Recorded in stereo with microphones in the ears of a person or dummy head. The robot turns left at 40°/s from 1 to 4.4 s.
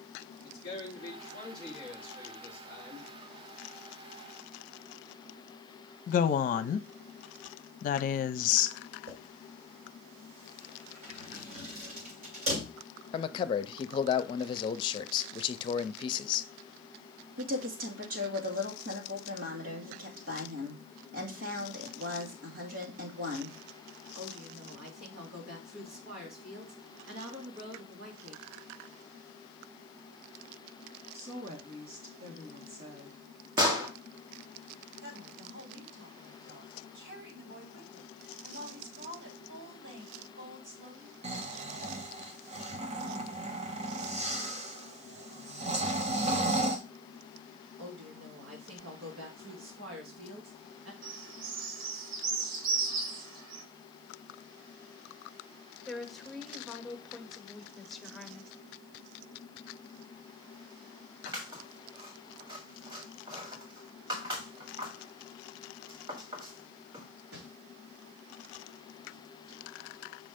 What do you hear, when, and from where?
0.4 s a man speaking: 25° left, 4 m; by 3.1 s 60° right, 4 m
6.1 s a woman speaking: 50° left (ahead or behind), 0.6 m
9.1 s a drawer: 55° right (ahead or behind), 4 m
13.1 s a man speaking: 30° left (ahead or behind), 0.6 m
17.4 s a woman speaking: 70° right (ahead or behind), 2.5 m
24.2 s a woman speaking: 65° right (ahead or behind), 2.5 m
31.1 s a woman speaking: 55° right (ahead or behind), 2 m
33.6 s an explosion: 25° right (ahead or behind), 1.8 m
35.0 s a woman speaking: 85° right, 5 m
41.2 s snoring: 40° right (ahead or behind), 0.6 m
47.8 s a woman speaking: 80° right, 1.3 m
51.0 s a bird: 80° right, 0.9 m
55.9 s a woman speaking: centre (ahead or behind), 0.9 m
61.2 s scissors: 30° right (ahead or behind), 2.5 m
67.3 s a whoosh: 75° right (ahead or behind), 3.5 m